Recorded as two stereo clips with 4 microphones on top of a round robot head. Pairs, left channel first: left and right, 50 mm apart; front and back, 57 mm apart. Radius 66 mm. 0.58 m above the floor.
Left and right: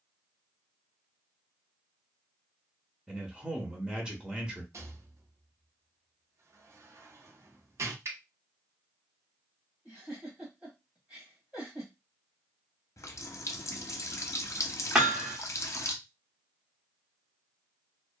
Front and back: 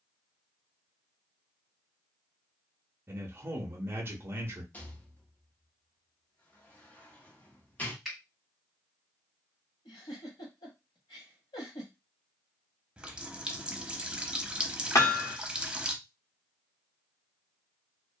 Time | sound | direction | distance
3.1 | a man speaking | 160° right | 0.7 m
4.7 | a rattle | 65° right | 0.6 m
8.1 | a finger snap | 95° right | 1.3 m
9.8 | a giggle | 10° right | 1.0 m
13.0 | a running tap | 105° left | 0.6 m
14.9 | hammering | 15° right | 1.4 m